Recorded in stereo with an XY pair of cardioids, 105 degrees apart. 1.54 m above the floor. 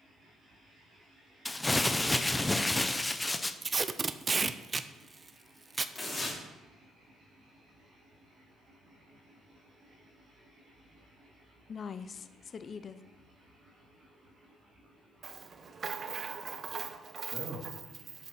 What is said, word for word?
Nice, said Edith. Oh.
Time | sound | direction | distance
1.4 | crumpling | 15° left | 0.8 m
3.6 | tape being pulled | 25° right | 0.6 m
6.0 | tearing paper | 25° left | 3.5 m
11.7 | a woman speaking | 45° left | 0.6 m
15.2 | a rattle | 35° right | 0.8 m
17.3 | a man speaking | 20° right | 2.5 m